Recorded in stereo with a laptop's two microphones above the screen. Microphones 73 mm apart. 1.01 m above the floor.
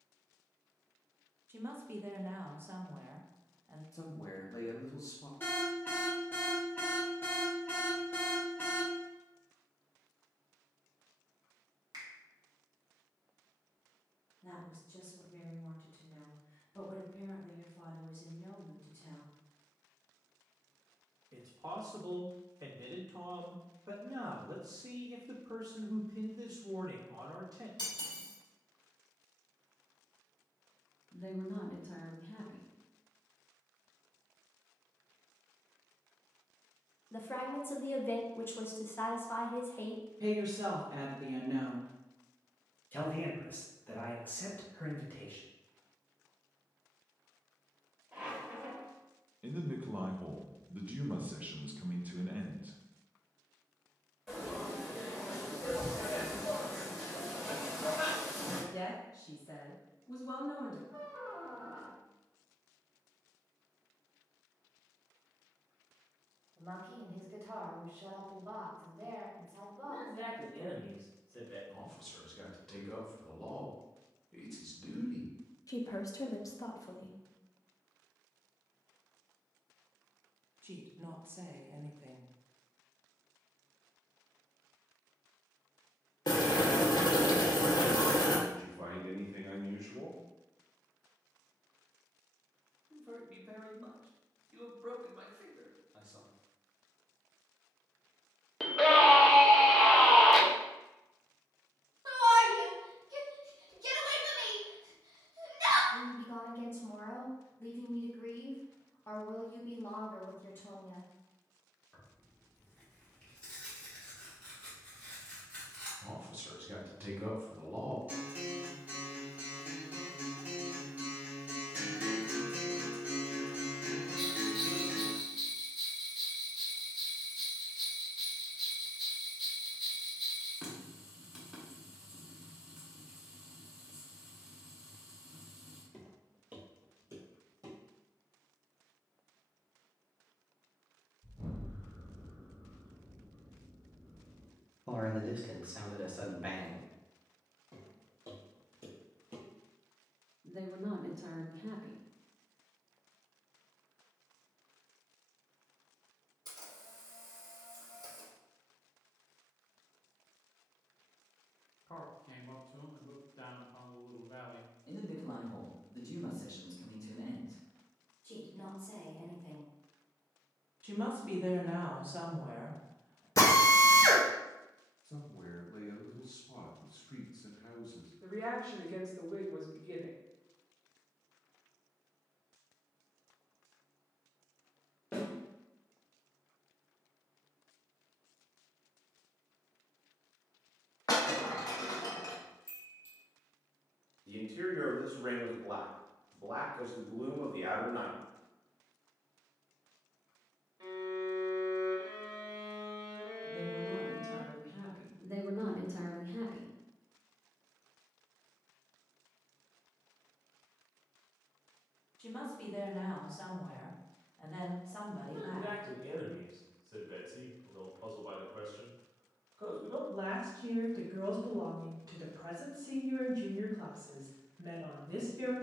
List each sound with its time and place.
1.5 s a woman speaking: 30° right (ahead or behind), 0.6 m
3.9 s a man speaking: 50° left (ahead or behind), 0.8 m
5.4 s an alarm: 25° left (ahead or behind), 0.7 m
11.9 s a finger snap: 70° right (ahead or behind), 1.2 m
14.4 s a woman speaking: 25° left (ahead or behind), 1.3 m
21.3 s a man speaking: 55° right (ahead or behind), 1.3 m
27.8 s cutlery clinking: 85° left, 1.0 m
31.1 s a woman speaking: 25° left (ahead or behind), 1.0 m
37.1 s a woman speaking: 30° left (ahead or behind), 0.6 m
40.2 s a woman speaking: 60° right (ahead or behind), 1.2 m
42.9 s a man speaking: 25° left (ahead or behind), 0.9 m
48.1 s a squeak: 25° right (ahead or behind), 1.3 m
49.4 s a man speaking: 20° right (ahead or behind), 0.6 m
54.3 s frying: centre (ahead or behind), 0.9 m
58.7 s a woman speaking: 55° left (ahead or behind), 1.2 m
60.9 s a squeak: 80° right, 1.5 m
66.6 s a woman speaking: 35° right (ahead or behind), 1.8 m
69.8 s a man speaking: 25° left (ahead or behind), 1.5 m
71.7 s a man speaking: 5° left (ahead or behind), 0.9 m
75.7 s a woman speaking: 55° left (ahead or behind), 0.6 m
80.6 s a woman speaking: 30° right (ahead or behind), 0.6 m
86.3 s boiling: 85° left, 0.8 m
88.5 s a man speaking: 55° right (ahead or behind), 1.4 m
92.9 s a man speaking: 15° right (ahead or behind), 1.3 m
98.6 s a scream: centre (ahead or behind), 0.7 m
102.0 s a shout: 70° right (ahead or behind), 1.6 m
105.9 s a woman speaking: 35° left (ahead or behind), 0.7 m
111.9 s tearing paper: 15° left (ahead or behind), 1.1 m
116.0 s a man speaking: 35° right (ahead or behind), 1.9 m
118.1 s a guitar: 20° right (ahead or behind), 0.8 m
124.2 s a bell: 5° right (ahead or behind), 0.9 m
130.6 s a running tap: 10° right (ahead or behind), 0.6 m
135.9 s footsteps: 5° left (ahead or behind), 1.1 m; by 137.8 s 55° right (ahead or behind), 1.7 m
141.2 s an explosion: 85° right, 1.7 m
144.9 s a man speaking: 20° right (ahead or behind), 0.8 m
147.7 s footsteps: 50° right (ahead or behind), 1.6 m; by 149.5 s 25° right (ahead or behind), 1.2 m
150.4 s a woman speaking: 55° right (ahead or behind), 1.2 m
156.4 s a camera shutter: 60° right (ahead or behind), 1.7 m
161.9 s a man speaking: 75° left (ahead or behind), 0.9 m
164.9 s a man speaking: 55° left (ahead or behind), 1.3 m
168.2 s a woman speaking: 30° left (ahead or behind), 1.2 m
170.8 s a woman speaking: 25° right (ahead or behind), 0.8 m
173.4 s a drill: 50° left (ahead or behind), 0.9 m
175.1 s a man speaking: 65° left (ahead or behind), 0.8 m
178.2 s a woman speaking: 60° right (ahead or behind), 1.1 m
185.1 s a snare drum: 20° left (ahead or behind), 1.0 m
191.1 s breaking glass: 60° left (ahead or behind), 0.8 m
192.7 s a chime: 35° left (ahead or behind), 0.9 m
194.3 s a man speaking: 60° right (ahead or behind), 1.0 m
200.8 s a violin: 70° right (ahead or behind), 0.9 m
203.4 s a woman speaking: 55° left (ahead or behind), 1.2 m
205.2 s a woman speaking: 35° right (ahead or behind), 0.8 m
212.2 s a woman speaking: 10° left (ahead or behind), 0.8 m
215.3 s a man speaking: 75° right (ahead or behind), 1.8 m
220.1 s a woman speaking: 60° right (ahead or behind), 1.2 m